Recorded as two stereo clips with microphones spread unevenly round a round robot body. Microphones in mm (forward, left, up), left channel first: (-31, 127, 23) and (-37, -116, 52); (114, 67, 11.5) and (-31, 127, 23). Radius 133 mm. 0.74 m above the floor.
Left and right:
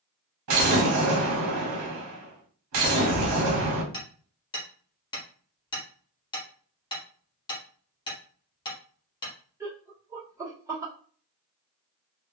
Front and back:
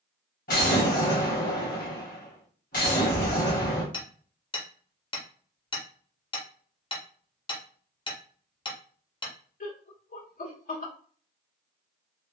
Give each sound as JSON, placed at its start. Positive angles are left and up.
{"t": 0.5, "sound": "an explosion", "azimuth_deg": -70, "distance_m": 0.9}
{"t": 3.9, "sound": "hammering", "azimuth_deg": 25, "distance_m": 1.1}
{"t": 9.6, "sound": "laughter", "azimuth_deg": -10, "distance_m": 1.4}